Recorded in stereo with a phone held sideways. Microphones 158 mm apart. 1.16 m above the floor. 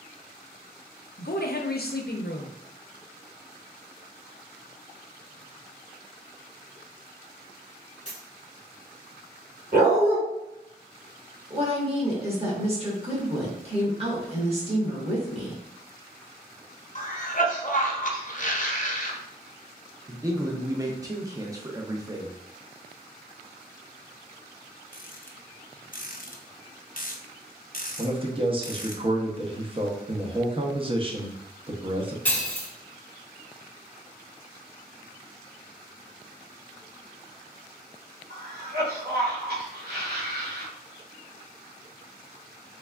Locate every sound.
1.2 s a woman speaking: 70° left (ahead or behind), 0.5 m
8.1 s a dropped coin: 50° right (ahead or behind), 1.8 m
9.7 s a dog barking: 65° right (ahead or behind), 1.7 m
11.5 s a woman speaking: 35° right (ahead or behind), 1.3 m
16.9 s a cough: 50° left (ahead or behind), 0.7 m
20.1 s a man speaking: 20° right (ahead or behind), 0.6 m
24.9 s a rattle: 55° left (ahead or behind), 0.6 m
28.0 s a man speaking: 30° right (ahead or behind), 0.7 m
32.2 s breaking glass: 10° left (ahead or behind), 0.9 m
38.3 s a cough: 70° right (ahead or behind), 1.0 m